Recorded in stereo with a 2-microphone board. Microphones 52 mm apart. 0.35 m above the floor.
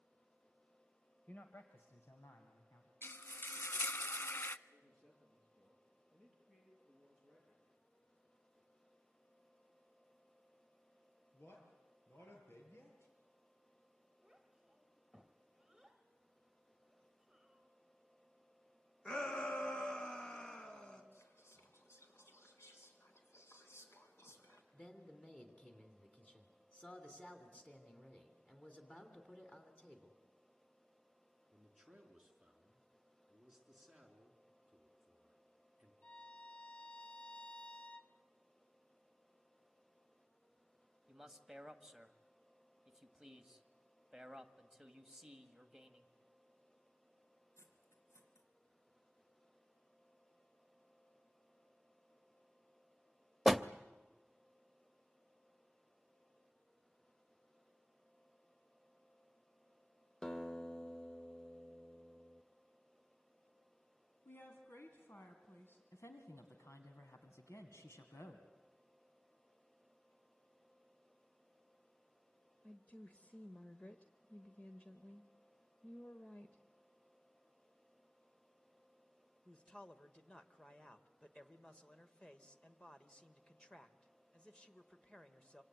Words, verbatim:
Do not breakfast until nine on account. I need to read it for the world's record. What? Not out of bed yet? Then the maid came into the kitchen, saw the salad standing ready, and was about to put it on the table. When the trail was found, it was the saddle to look for. And you must bear up, sir. If you please, bear up until you see you're gaining. We have great fireplace. If anything of the kind ever happens again, she shall go. I do see, Margaret, he began gently. You were right. Ruth Tolliver did not cry out, but every muscle in her face and body seemed to contract, as if she were preparing herself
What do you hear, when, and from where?
1.3 s a man speaking: 35° left (ahead or behind), 1.3 m; by 2.9 s 70° left (ahead or behind), 3 m
3.0 s frying: 50° left (ahead or behind), 0.6 m
4.7 s a man speaking: 5° left (ahead or behind), 7 m
11.3 s a man speaking: 50° left (ahead or behind), 8 m
14.2 s a child speaking: centre (ahead or behind), 1.5 m
19.1 s a shout: 20° left (ahead or behind), 4 m
21.1 s whispering: 65° left (ahead or behind), 4 m
24.7 s a man speaking: 30° left (ahead or behind), 3 m
31.5 s a man speaking: 10° right (ahead or behind), 4 m
36.0 s a violin: 25° left (ahead or behind), 0.9 m
41.1 s a man speaking: 10° right (ahead or behind), 1.7 m
47.6 s cutlery clinking: 75° left (ahead or behind), 2.5 m
53.5 s a door slam: 5° right (ahead or behind), 0.8 m
60.2 s a guitar: 15° left (ahead or behind), 0.9 m
64.2 s a woman speaking: 45° left (ahead or behind), 2.5 m
65.9 s a woman speaking: 70° left (ahead or behind), 2.5 m
72.6 s a woman speaking: 30° left (ahead or behind), 1.2 m
79.5 s a man speaking: 20° left (ahead or behind), 1.4 m